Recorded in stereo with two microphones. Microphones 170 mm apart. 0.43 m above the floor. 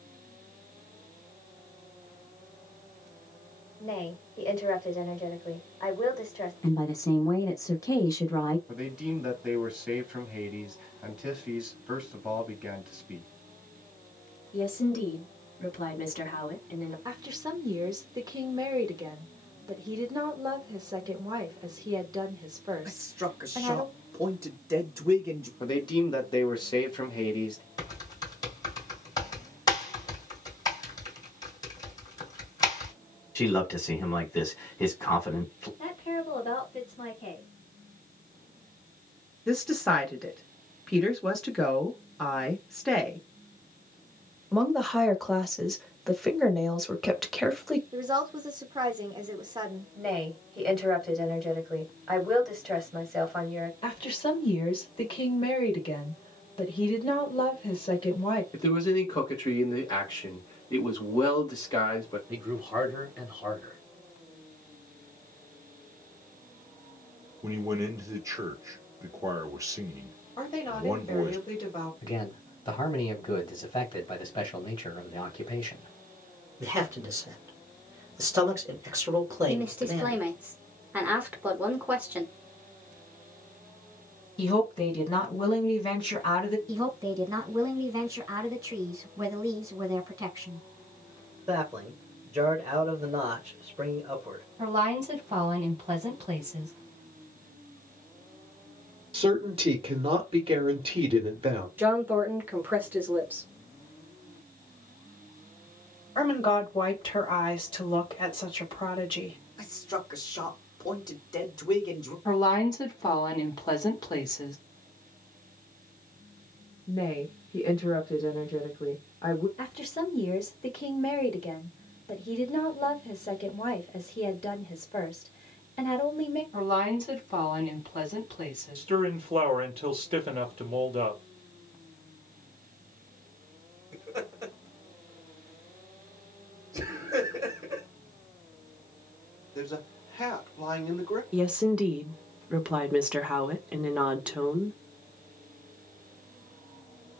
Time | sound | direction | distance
3.8 | a woman speaking | 20° left (ahead or behind) | 2 m
6.6 | a woman speaking | 20° left (ahead or behind) | 0.8 m
8.7 | a man speaking | 5° right (ahead or behind) | 1.4 m
14.5 | a woman speaking | 45° left (ahead or behind) | 1.2 m
17.1 | a woman speaking | 25° right (ahead or behind) | 1.0 m
22.9 | a man speaking | 15° right (ahead or behind) | 1.8 m
25.6 | a man speaking | 25° left (ahead or behind) | 1.1 m
27.8 | typing on a keyboard | 20° left (ahead or behind) | 2 m
33.4 | a man speaking | 15° left (ahead or behind) | 1.9 m
35.8 | a woman speaking | 30° left (ahead or behind) | 2 m
39.5 | a woman speaking | 5° left (ahead or behind) | 0.7 m
44.5 | a woman speaking | centre (ahead or behind) | 1.0 m
47.9 | a woman speaking | 25° right (ahead or behind) | 0.8 m
50.0 | a woman speaking | centre (ahead or behind) | 2.0 m
53.8 | a woman speaking | 30° left (ahead or behind) | 1.7 m
58.5 | a man speaking | 25° left (ahead or behind) | 1.6 m
62.3 | a man speaking | 5° right (ahead or behind) | 2 m
67.4 | a man speaking | 20° right (ahead or behind) | 1.0 m
70.4 | a woman speaking | 25° left (ahead or behind) | 1.5 m
72.0 | a man speaking | 30° left (ahead or behind) | 2 m
76.6 | a man speaking | 20° right (ahead or behind) | 1.6 m
79.5 | a woman speaking | 10° right (ahead or behind) | 1.3 m
84.4 | a woman speaking | 30° left (ahead or behind) | 2.5 m
86.7 | a woman speaking | 20° right (ahead or behind) | 1.5 m
91.5 | a man speaking | 10° right (ahead or behind) | 1.2 m
94.6 | a woman speaking | 20° right (ahead or behind) | 1.2 m
99.1 | a man speaking | 30° right (ahead or behind) | 1.0 m
101.8 | a woman speaking | 10° right (ahead or behind) | 1.1 m
106.2 | a woman speaking | 30° left (ahead or behind) | 1.8 m
109.6 | a man speaking | 25° left (ahead or behind) | 1.3 m
112.2 | a woman speaking | 20° left (ahead or behind) | 1.3 m
116.9 | a woman speaking | 25° left (ahead or behind) | 0.8 m
119.6 | a woman speaking | 40° left (ahead or behind) | 1.1 m
126.5 | a woman speaking | 30° left (ahead or behind) | 2 m
128.8 | a man speaking | 35° right (ahead or behind) | 0.9 m
133.9 | laughter | 20° right (ahead or behind) | 1.4 m
139.6 | a man speaking | 20° left (ahead or behind) | 1.6 m
141.3 | a woman speaking | 5° right (ahead or behind) | 0.8 m